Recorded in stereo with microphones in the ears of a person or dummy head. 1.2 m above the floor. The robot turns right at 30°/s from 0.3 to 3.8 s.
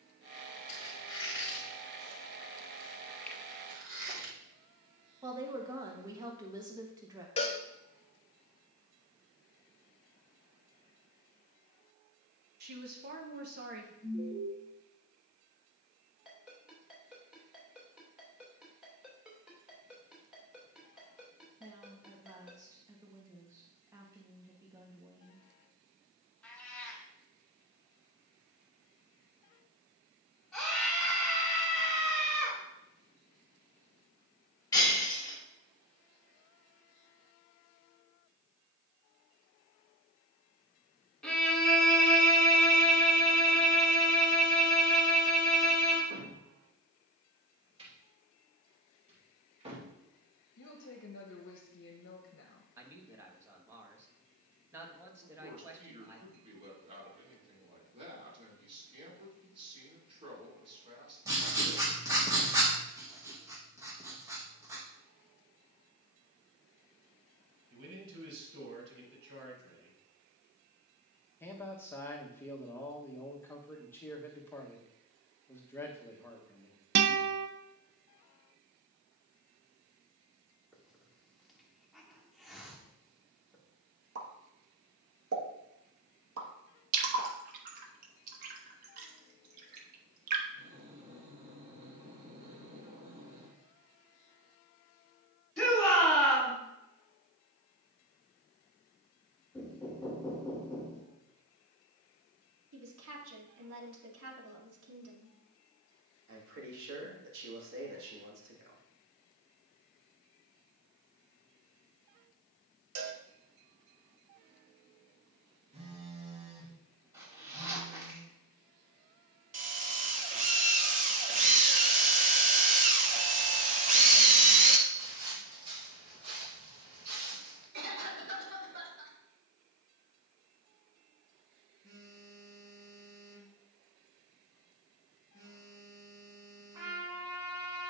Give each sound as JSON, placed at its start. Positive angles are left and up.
{"t": 0.7, "sound": "a squeak", "side_deg": 35, "distance_m": 4.0}
{"t": 3.3, "sound": "a finger snap", "side_deg": 5, "distance_m": 0.7}
{"t": 5.2, "sound": "a woman speaking", "side_deg": -15, "distance_m": 1.1}
{"t": 7.4, "sound": "a cowbell", "side_deg": 30, "distance_m": 0.8}
{"t": 12.6, "sound": "a woman speaking", "side_deg": -50, "distance_m": 1.0}
{"t": 14.0, "sound": "an alarm", "side_deg": -35, "distance_m": 3.0}
{"t": 16.2, "sound": "a ringtone", "side_deg": -5, "distance_m": 2.5}
{"t": 21.6, "sound": "a woman speaking", "side_deg": -15, "distance_m": 1.1}
{"t": 26.4, "sound": "a cat meowing", "side_deg": 10, "distance_m": 1.2}
{"t": 30.5, "sound": "a scream", "side_deg": 5, "distance_m": 1.6}
{"t": 34.7, "sound": "breaking glass", "side_deg": 20, "distance_m": 1.7}
{"t": 41.2, "sound": "a violin", "side_deg": 5, "distance_m": 1.6}
{"t": 46.1, "sound": "a cupboard door", "side_deg": -30, "distance_m": 2.0}
{"t": 50.6, "sound": "a woman speaking", "side_deg": 55, "distance_m": 1.0}
{"t": 52.8, "sound": "a man speaking", "side_deg": -10, "distance_m": 1.4}
{"t": 55.2, "sound": "a man speaking", "side_deg": -35, "distance_m": 3.0}
{"t": 61.2, "sound": "writing", "side_deg": -15, "distance_m": 1.5}
{"t": 62.9, "sound": "writing", "side_deg": -15, "distance_m": 1.3}
{"t": 67.7, "sound": "a man speaking", "side_deg": -70, "distance_m": 4.0}
{"t": 71.4, "sound": "a man speaking", "side_deg": 10, "distance_m": 1.1}
{"t": 77.0, "sound": "a guitar", "side_deg": -60, "distance_m": 0.7}
{"t": 80.7, "sound": "a hiss", "side_deg": 0, "distance_m": 1.2}
{"t": 84.2, "sound": "a pop", "side_deg": -80, "distance_m": 1.6}
{"t": 86.9, "sound": "a splash", "side_deg": -45, "distance_m": 1.2}
{"t": 90.5, "sound": "breathing", "side_deg": -35, "distance_m": 3.5}
{"t": 95.6, "sound": "a shout", "side_deg": 5, "distance_m": 4.0}
{"t": 99.5, "sound": "knocking", "side_deg": 10, "distance_m": 3.5}
{"t": 102.7, "sound": "a woman speaking", "side_deg": -90, "distance_m": 2.0}
{"t": 106.3, "sound": "a man speaking", "side_deg": -70, "distance_m": 1.9}
{"t": 113.0, "sound": "a cowbell", "side_deg": -90, "distance_m": 1.1}
{"t": 115.7, "sound": "a phone buzzing", "side_deg": -25, "distance_m": 1.3}
{"t": 117.1, "sound": "a zipper", "side_deg": -15, "distance_m": 2.5}
{"t": 119.5, "sound": "a drill", "side_deg": -35, "distance_m": 0.7}
{"t": 124.9, "sound": "footsteps", "side_deg": -20, "distance_m": 3.0}
{"t": 127.7, "sound": "a cough", "side_deg": -60, "distance_m": 4.0}
{"t": 131.8, "sound": "a phone buzzing", "side_deg": -65, "distance_m": 3.0}
{"t": 136.7, "sound": "a trumpet", "side_deg": -20, "distance_m": 2.0}